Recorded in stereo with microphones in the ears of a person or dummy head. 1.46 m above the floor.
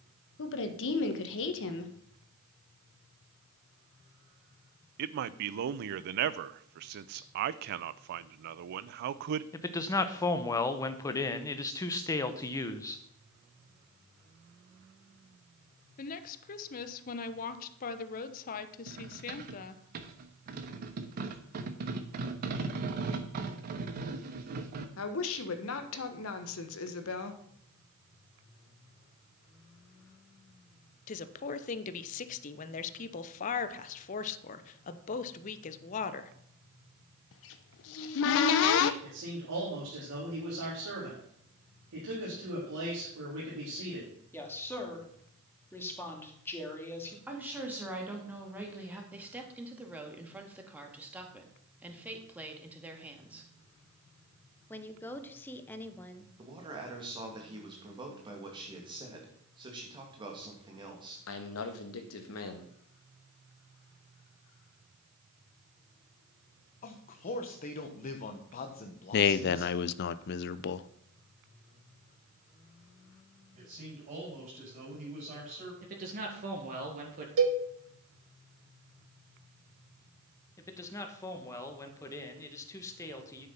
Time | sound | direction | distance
0.4 | a woman speaking | 75° left (ahead or behind) | 1.4 m
5.0 | a man speaking | 55° right (ahead or behind) | 0.5 m
9.5 | a man speaking | 15° left (ahead or behind) | 0.8 m
16.0 | a woman speaking | 50° left (ahead or behind) | 1.0 m
18.9 | cutlery clinking | 55° right (ahead or behind) | 1.1 m
25.0 | a woman speaking | 85° left | 1.4 m
31.1 | a woman speaking | 45° left (ahead or behind) | 0.9 m
37.3 | a cupboard door | 70° left (ahead or behind) | 0.7 m
39.0 | a man speaking | 85° right | 3.5 m
44.3 | a woman speaking | 15° left (ahead or behind) | 2.5 m
47.3 | a woman speaking | 10° right (ahead or behind) | 2.5 m
49.1 | a woman speaking | 10° right (ahead or behind) | 2 m
54.7 | a woman speaking | 15° left (ahead or behind) | 1.1 m
56.4 | a man speaking | 20° right (ahead or behind) | 2.5 m
61.3 | a man speaking | 80° left | 1.6 m
66.8 | a man speaking | 45° left (ahead or behind) | 1.4 m
69.1 | a man speaking | 60° left (ahead or behind) | 0.7 m
73.5 | a man speaking | 40° right (ahead or behind) | 6 m
75.8 | a man speaking | 45° right (ahead or behind) | 1.8 m
77.4 | a cowbell | 75° right (ahead or behind) | 1.4 m
80.6 | a man speaking | 20° left (ahead or behind) | 1.8 m